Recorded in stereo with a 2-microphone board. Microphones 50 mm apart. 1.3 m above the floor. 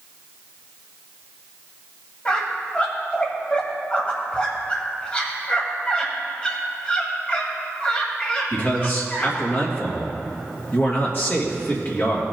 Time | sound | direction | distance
2.2 | a squeak | 25° left (ahead or behind) | 1.6 m
8.5 | a man speaking | 45° left (ahead or behind) | 2.5 m